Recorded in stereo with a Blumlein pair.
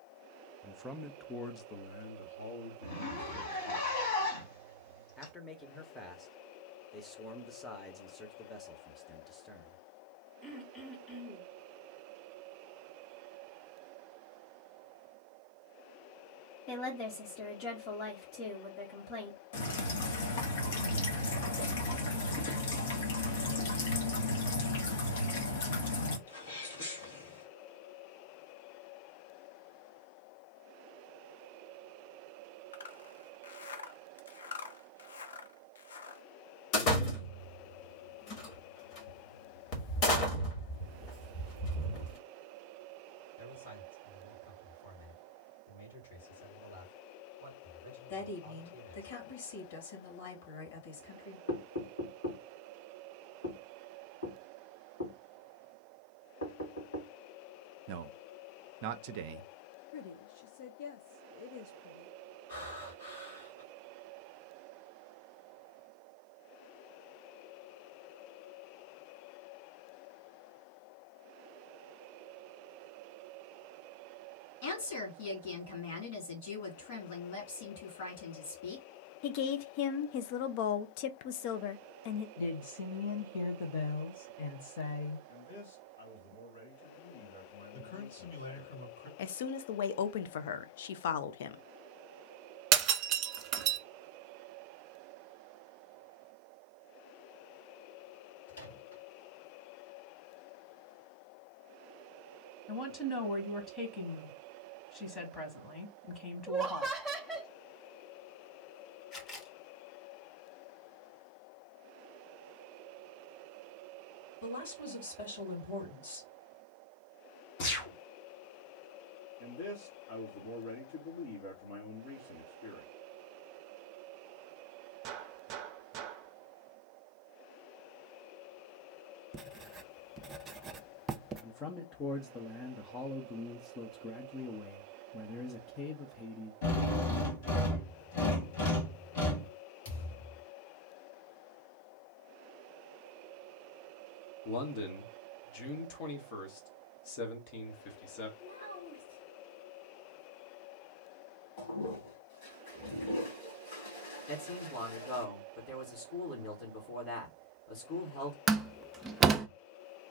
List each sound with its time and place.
0.6 s a man speaking: 20° right, 0.7 m; by 3.8 s 70° left, 1.9 m
2.8 s a zipper: 50° left, 1.8 m
5.2 s a man speaking: 15° left, 1.0 m
10.4 s throat clearing: 20° left, 1.1 m
16.7 s a woman speaking: 45° left, 1.1 m
19.5 s dripping: 55° left, 1.0 m
26.3 s a sneeze: 65° left, 1.8 m
32.7 s a zipper: 65° left, 0.5 m
36.7 s a door slam: 40° left, 1.5 m
43.4 s a man speaking: 65° left, 2.5 m
48.1 s a woman speaking: 60° left, 2.0 m
51.5 s knocking: 70° left, 2 m
57.9 s a man speaking: 50° right, 0.5 m
59.9 s a woman speaking: 50° left, 0.6 m
62.5 s breathing: 60° left, 2.5 m
74.6 s a woman speaking: 55° left, 2.5 m
79.2 s a woman speaking: 45° left, 0.5 m
82.4 s a woman speaking: 55° left, 0.8 m
85.3 s a man speaking: 65° left, 2.5 m
87.7 s a man speaking: 65° left, 2.5 m
89.2 s a woman speaking: 55° left, 0.6 m
92.7 s breaking glass: 35° right, 1.3 m
98.5 s a microwave: 70° left, 2 m
102.7 s a woman speaking: 25° left, 1.4 m
106.5 s laughter: 5° right, 0.7 m
109.1 s a camera shutter: 30° left, 1.2 m
114.4 s a woman speaking: 60° left, 2.5 m
117.6 s a gunshot: 50° left, 1.9 m
119.4 s a man speaking: 50° left, 1.2 m
125.0 s a gunshot: 40° right, 0.6 m
129.3 s writing: 20° right, 0.5 m
131.4 s a man speaking: 30° left, 0.8 m
136.6 s a drill: 55° left, 2 m
139.8 s a thud: 60° left, 2 m
144.4 s a man speaking: 45° left, 1.0 m
148.4 s a child speaking: 60° left, 1.9 m
151.6 s a toilet flushing: 50° left, 1.9 m
154.3 s a man speaking: 50° left, 1.3 m
158.5 s a door slam: 20° right, 0.6 m